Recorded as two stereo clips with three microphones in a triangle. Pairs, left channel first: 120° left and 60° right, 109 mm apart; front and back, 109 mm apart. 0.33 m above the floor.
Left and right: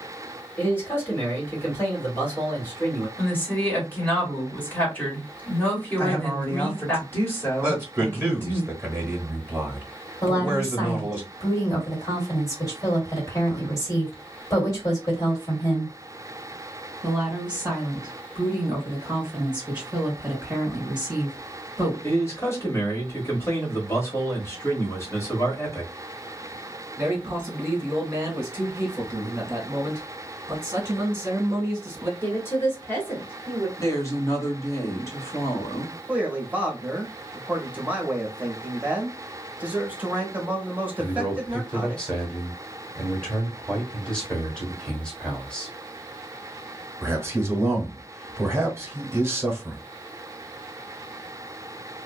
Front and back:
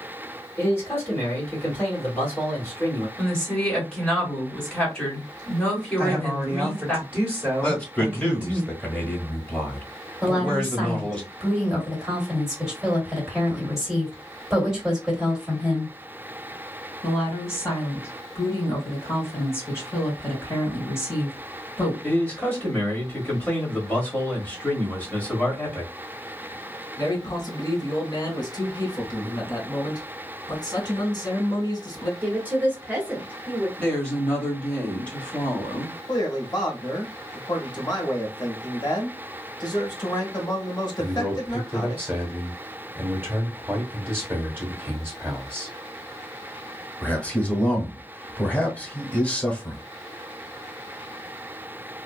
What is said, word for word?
It is customary to complain of the bustle and strenuous. When the city of Kinabalu was captured, no fewer than already offered to do so. That's good news, the Canadian replied. The latter was silent, brooding over the confidence which Philip had apparently received, but which was withheld from him. The latter was silent, brooding over the confidence which Philip had apparently received. But it is customary to complain of the bustle and strenuousness of our epic. Very possibly the old man was too hateful to him at that moment, but such an unceremonious display. Give it to this peasant. He would. There's another day to follow. Clearly, Wagner, according to my way of thinking, then, deserves to rank among the most effective narcotics. Picked it up sadly and returned quite in despair to the king's palace. Perhaps he is alone. Perhaps he is suffering.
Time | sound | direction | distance
0.6 | a man speaking | 60° left | 1.7 m
3.2 | a woman speaking | 70° left | 1.5 m
6.0 | a woman speaking | 125° left | 1.2 m
7.6 | a man speaking | 60° right | 0.8 m
10.2 | a woman speaking | 95° left | 1.7 m
17.0 | a woman speaking | 5° right | 1.5 m
22.0 | a man speaking | 70° left | 1.3 m
27.0 | a man speaking | 10° right | 1.3 m
32.2 | a woman speaking | 135° left | 1.0 m
33.8 | a woman speaking | 75° left | 1.2 m
36.1 | a man speaking | 10° left | 1.1 m
41.0 | a man speaking | 175° right | 1.2 m
47.0 | a man speaking | 60° right | 0.8 m